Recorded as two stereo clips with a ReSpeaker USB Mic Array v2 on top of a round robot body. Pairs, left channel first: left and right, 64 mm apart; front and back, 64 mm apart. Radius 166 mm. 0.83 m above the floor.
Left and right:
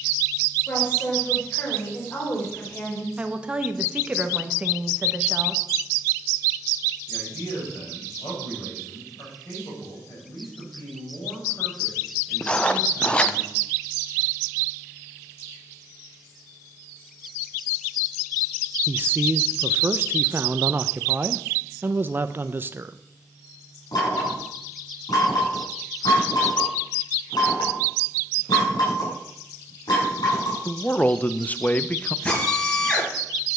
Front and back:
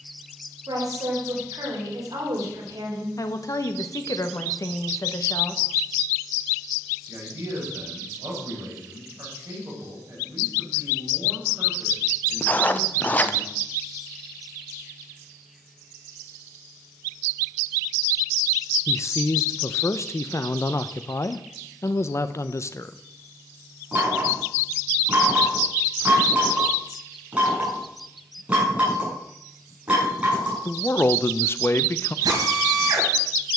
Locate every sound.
0.7 s a woman speaking: 150° left, 4.5 m
3.2 s a woman speaking: 20° right, 1.5 m
7.1 s a man speaking: 125° left, 7 m
12.4 s writing: 30° left, 1.0 m
18.9 s a man speaking: 35° right, 0.7 m
23.9 s knocking: 105° left, 7.5 m
30.6 s a man speaking: 35° left, 0.8 m
32.2 s a drill: 160° left, 7 m